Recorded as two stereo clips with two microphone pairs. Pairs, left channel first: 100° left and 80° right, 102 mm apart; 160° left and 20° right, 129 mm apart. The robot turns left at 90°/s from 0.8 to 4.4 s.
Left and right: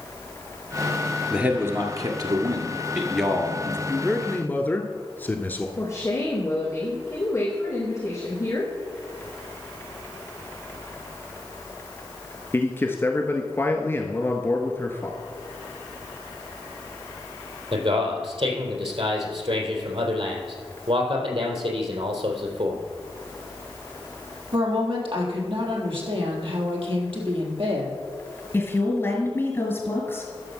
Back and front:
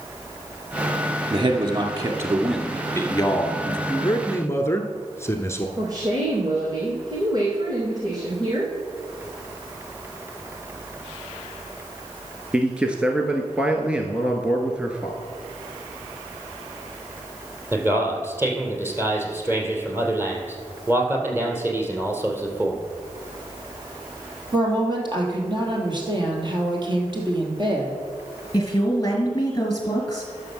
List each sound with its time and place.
1.3 s a man speaking: 5° left, 1.6 m; by 3.8 s 145° left, 1.6 m
3.9 s a man speaking: straight behind, 1.1 m; by 5.7 s 135° left, 1.1 m
5.8 s a woman speaking: 40° left, 4.5 m
12.5 s a man speaking: 55° left, 1.3 m
17.7 s a man speaking: 90° right, 2.5 m
24.5 s a woman speaking: 65° right, 3 m
28.5 s a woman speaking: 140° left, 1.9 m